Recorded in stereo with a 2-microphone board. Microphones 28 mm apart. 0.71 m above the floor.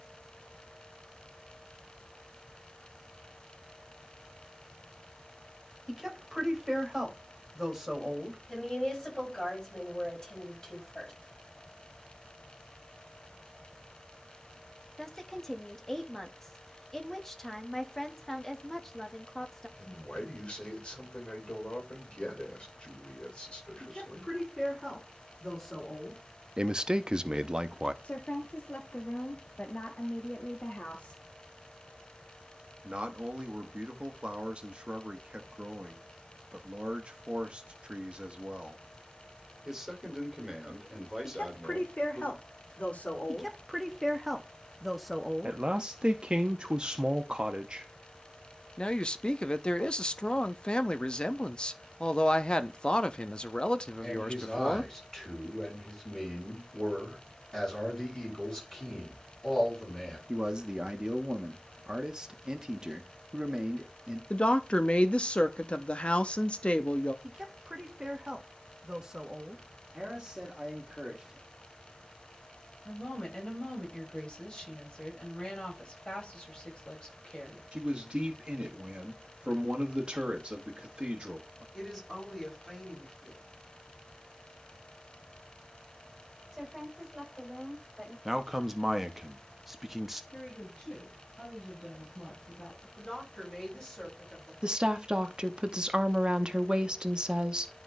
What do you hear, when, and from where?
5.9 s a woman speaking: 5° right (ahead or behind), 3.5 m
8.5 s a woman speaking: 25° left (ahead or behind), 5.5 m
15.0 s a woman speaking: 15° left (ahead or behind), 1.0 m
19.8 s a man speaking: 40° left (ahead or behind), 3.5 m
23.8 s a woman speaking: 15° left (ahead or behind), 7 m
26.6 s a man speaking: 30° right (ahead or behind), 0.6 m
28.0 s a woman speaking: 55° left (ahead or behind), 1.1 m
32.8 s a man speaking: 40° right (ahead or behind), 1.0 m
39.6 s a man speaking: 15° right (ahead or behind), 2 m
41.2 s a woman speaking: 65° left (ahead or behind), 2 m
43.3 s a woman speaking: centre (ahead or behind), 0.7 m
45.4 s a man speaking: 30° right (ahead or behind), 0.6 m
48.8 s a man speaking: 35° left (ahead or behind), 0.5 m
54.0 s a man speaking: 25° left (ahead or behind), 7 m
60.3 s a man speaking: 25° right (ahead or behind), 1.0 m
64.3 s a woman speaking: 45° left (ahead or behind), 0.7 m
67.2 s a woman speaking: 20° right (ahead or behind), 1.0 m
69.9 s a man speaking: 5° right (ahead or behind), 1.9 m
72.8 s a woman speaking: 35° left (ahead or behind), 3 m
77.7 s a man speaking: 30° right (ahead or behind), 1.3 m
81.7 s a woman speaking: 10° left (ahead or behind), 5 m
86.5 s a woman speaking: centre (ahead or behind), 3.5 m
88.2 s a man speaking: 10° right (ahead or behind), 0.8 m
90.3 s a woman speaking: 45° left (ahead or behind), 3.5 m
93.0 s a woman speaking: 25° left (ahead or behind), 5.5 m
94.6 s a woman speaking: 30° right (ahead or behind), 0.8 m